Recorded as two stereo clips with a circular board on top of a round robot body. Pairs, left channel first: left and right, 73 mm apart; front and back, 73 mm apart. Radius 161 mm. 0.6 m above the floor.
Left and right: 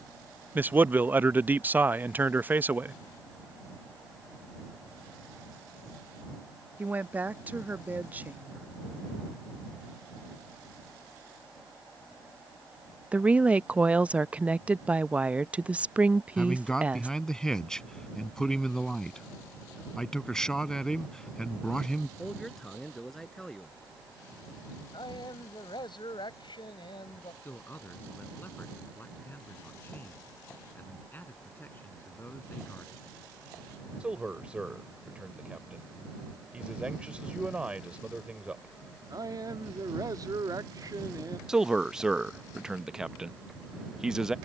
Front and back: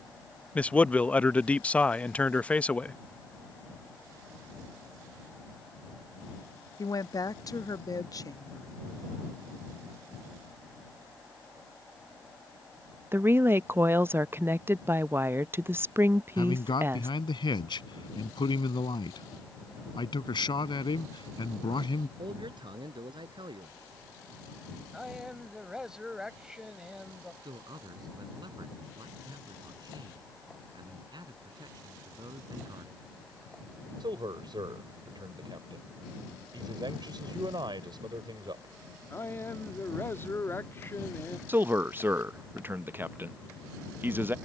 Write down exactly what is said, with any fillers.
Miss Woodville uttered a deep sigh and turned her face away. He went back to her bedchamber. The relay coils are connected by wire to the spring piece Having got S. behind the hedge and put him in the light, I took a shot at him and brought him... Hold your tongue and do as I tell you. I am the resurrection and the... Still others led leopards and black panthers on chains, having added protection to those they guarded. Silver, sir, returned the captain. He's as anxious as you and I to smother things up. I am the resurrection and... Silver, sir, returned the captain. He's as...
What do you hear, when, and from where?
0.6 s a man speaking: 55° right
6.8 s a woman speaking: 25° right
13.1 s a woman speaking: 150° right
16.4 s a man speaking: 10° left
22.2 s a man speaking: 175° left
24.9 s a man speaking: 100° left
27.4 s a man speaking: 155° left
34.0 s a man speaking: 165° right
39.1 s a man speaking: 55° right
41.5 s a man speaking: 160° right